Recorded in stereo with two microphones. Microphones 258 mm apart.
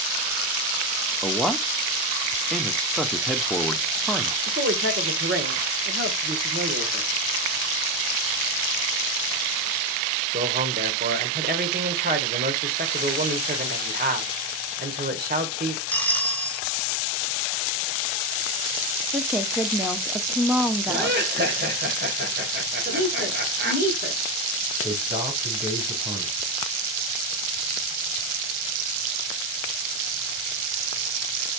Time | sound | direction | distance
1.2 | a man speaking | centre (ahead or behind) | 0.8 m
4.5 | a man speaking | 55° right (ahead or behind) | 1.6 m
10.3 | a man speaking | 40° right (ahead or behind) | 1.6 m
15.9 | a doorbell | 5° left (ahead or behind) | 1.5 m
19.1 | a woman speaking | 5° right (ahead or behind) | 0.8 m
20.9 | laughter | 45° right (ahead or behind) | 2.5 m
22.9 | a woman speaking | 40° right (ahead or behind) | 4.5 m
24.8 | a man speaking | 15° right (ahead or behind) | 4 m